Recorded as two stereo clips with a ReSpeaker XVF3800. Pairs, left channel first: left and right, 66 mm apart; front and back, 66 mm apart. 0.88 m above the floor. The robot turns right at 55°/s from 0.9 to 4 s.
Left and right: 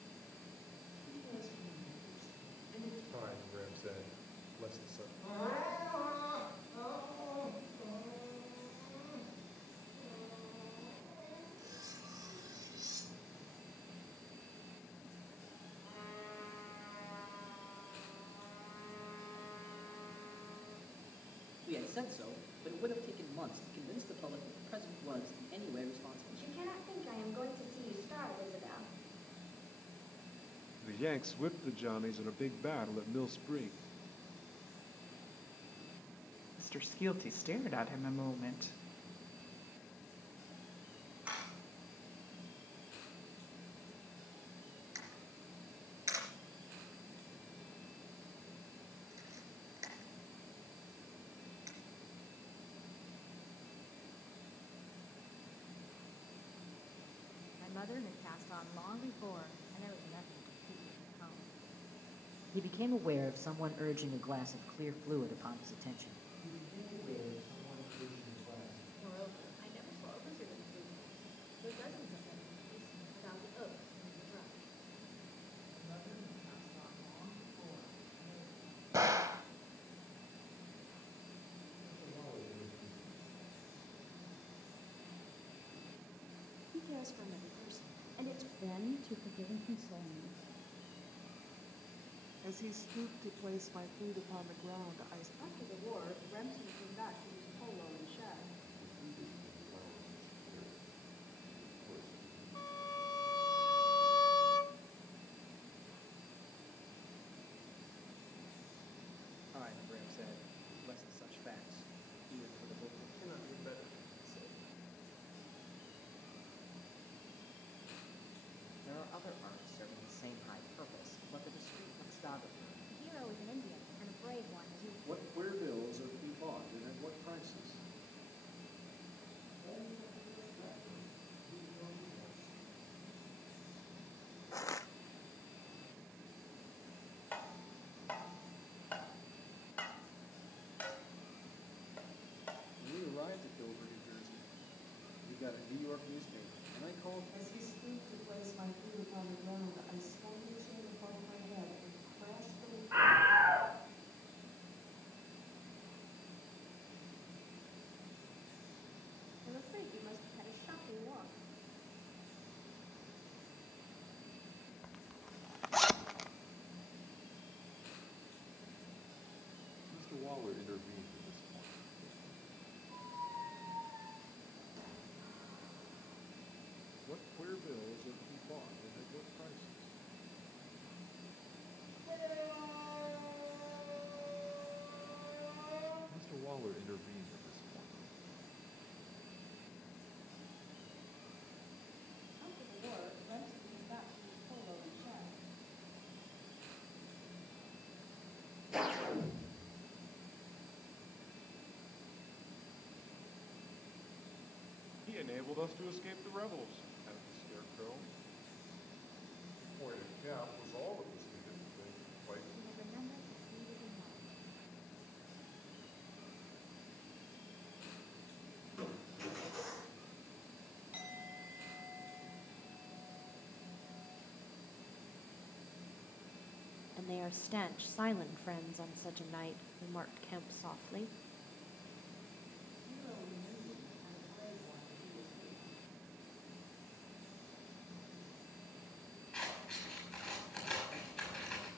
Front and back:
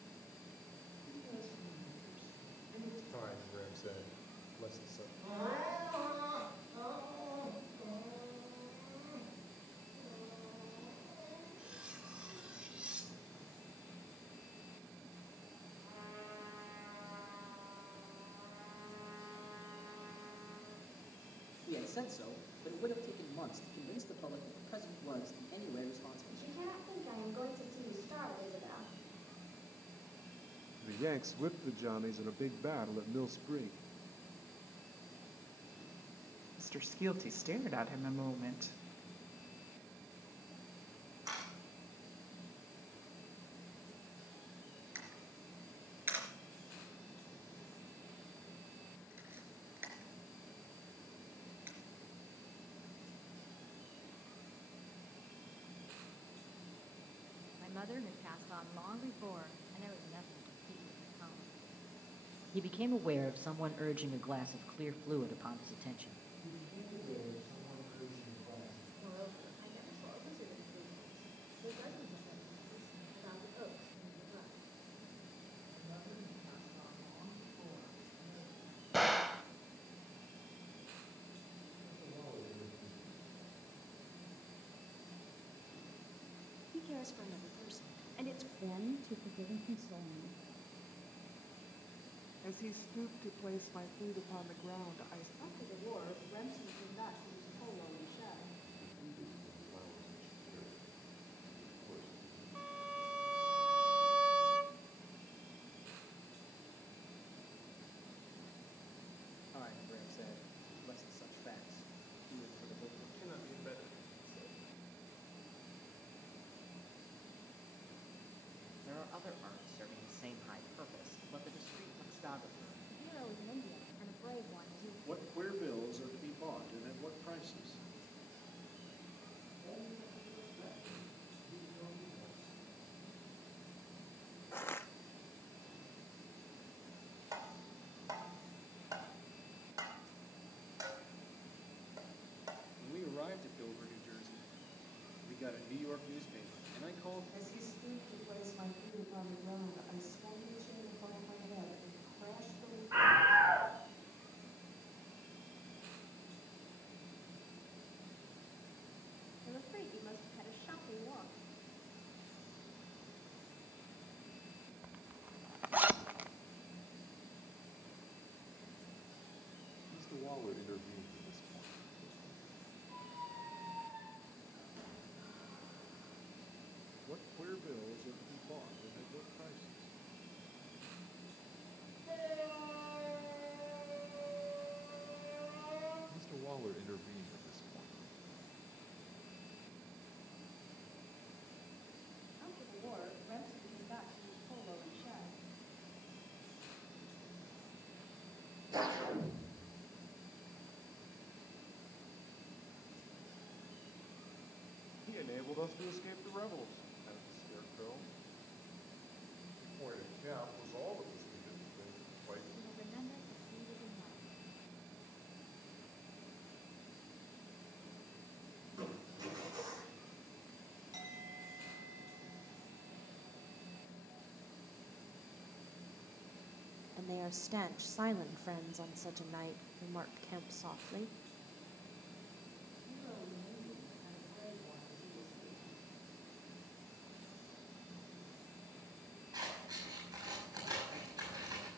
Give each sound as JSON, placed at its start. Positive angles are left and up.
{"t": 1.1, "sound": "a woman speaking", "azimuth_deg": 50, "distance_m": 4.5}
{"t": 3.1, "sound": "a man speaking", "azimuth_deg": -60, "distance_m": 2.5}
{"t": 5.2, "sound": "crying", "azimuth_deg": 145, "distance_m": 8.0}
{"t": 11.6, "sound": "cutlery clinking", "azimuth_deg": -110, "distance_m": 1.6}
{"t": 15.8, "sound": "a trumpet", "azimuth_deg": 145, "distance_m": 5.5}
{"t": 21.7, "sound": "a man speaking", "azimuth_deg": -20, "distance_m": 2.5}
{"t": 26.3, "sound": "a woman speaking", "azimuth_deg": -160, "distance_m": 5.0}
{"t": 30.8, "sound": "a man speaking", "azimuth_deg": 165, "distance_m": 0.7}
{"t": 36.6, "sound": "a woman speaking", "azimuth_deg": 140, "distance_m": 1.0}
{"t": 41.2, "sound": "a camera shutter", "azimuth_deg": -160, "distance_m": 9.5}
{"t": 45.0, "sound": "a camera shutter", "azimuth_deg": -125, "distance_m": 3.0}
{"t": 57.6, "sound": "a woman speaking", "azimuth_deg": 120, "distance_m": 0.9}
{"t": 62.5, "sound": "a man speaking", "azimuth_deg": -120, "distance_m": 0.8}
{"t": 66.4, "sound": "a man speaking", "azimuth_deg": 180, "distance_m": 5.5}
{"t": 69.0, "sound": "a woman speaking", "azimuth_deg": 165, "distance_m": 3.0}
{"t": 75.7, "sound": "a woman speaking", "azimuth_deg": 175, "distance_m": 6.0}
{"t": 78.9, "sound": "a gunshot", "azimuth_deg": -90, "distance_m": 1.1}
{"t": 81.8, "sound": "a man speaking", "azimuth_deg": 140, "distance_m": 3.5}
{"t": 86.7, "sound": "a woman speaking", "azimuth_deg": -95, "distance_m": 1.7}
{"t": 88.6, "sound": "a woman speaking", "azimuth_deg": -165, "distance_m": 0.7}
{"t": 92.4, "sound": "a woman speaking", "azimuth_deg": -60, "distance_m": 0.7}
{"t": 95.4, "sound": "a woman speaking", "azimuth_deg": 20, "distance_m": 3.0}
{"t": 98.6, "sound": "a man speaking", "azimuth_deg": -125, "distance_m": 3.5}
{"t": 102.5, "sound": "a violin", "azimuth_deg": 105, "distance_m": 0.9}
{"t": 109.5, "sound": "a man speaking", "azimuth_deg": -20, "distance_m": 1.5}
{"t": 113.0, "sound": "a man speaking", "azimuth_deg": 60, "distance_m": 3.0}
{"t": 118.9, "sound": "a man speaking", "azimuth_deg": 105, "distance_m": 0.9}
{"t": 122.9, "sound": "a woman speaking", "azimuth_deg": 15, "distance_m": 1.3}
{"t": 125.0, "sound": "a man speaking", "azimuth_deg": -95, "distance_m": 2.0}
{"t": 129.6, "sound": "a man speaking", "azimuth_deg": 120, "distance_m": 8.0}
{"t": 134.5, "sound": "crushing", "azimuth_deg": 50, "distance_m": 0.5}
{"t": 137.3, "sound": "tapping", "azimuth_deg": 155, "distance_m": 2.5}
{"t": 142.8, "sound": "a man speaking", "azimuth_deg": 80, "distance_m": 1.3}
{"t": 147.3, "sound": "a woman speaking", "azimuth_deg": -135, "distance_m": 5.5}
{"t": 152.9, "sound": "a scream", "azimuth_deg": -135, "distance_m": 4.5}
{"t": 159.4, "sound": "a woman speaking", "azimuth_deg": -55, "distance_m": 3.0}
{"t": 164.8, "sound": "a zipper", "azimuth_deg": 175, "distance_m": 0.6}
{"t": 169.9, "sound": "a man speaking", "azimuth_deg": -25, "distance_m": 1.9}
{"t": 172.9, "sound": "a squeak", "azimuth_deg": -125, "distance_m": 3.5}
{"t": 177.1, "sound": "a man speaking", "azimuth_deg": 130, "distance_m": 0.7}
{"t": 182.1, "sound": "a shout", "azimuth_deg": -110, "distance_m": 6.0}
{"t": 186.1, "sound": "a man speaking", "azimuth_deg": -110, "distance_m": 0.7}
{"t": 192.4, "sound": "a woman speaking", "azimuth_deg": -105, "distance_m": 4.0}
{"t": 198.7, "sound": "a whoosh", "azimuth_deg": -170, "distance_m": 3.5}
{"t": 205.1, "sound": "a man speaking", "azimuth_deg": -20, "distance_m": 1.2}
{"t": 209.6, "sound": "a man speaking", "azimuth_deg": 135, "distance_m": 3.5}
{"t": 212.6, "sound": "a woman speaking", "azimuth_deg": -80, "distance_m": 0.9}
{"t": 218.7, "sound": "crushing", "azimuth_deg": 175, "distance_m": 10.0}
{"t": 220.9, "sound": "a clink", "azimuth_deg": -155, "distance_m": 4.5}
{"t": 227.0, "sound": "a woman speaking", "azimuth_deg": 150, "distance_m": 0.7}
{"t": 232.8, "sound": "a woman speaking", "azimuth_deg": -150, "distance_m": 7.5}
{"t": 239.3, "sound": "scissors", "azimuth_deg": 170, "distance_m": 6.5}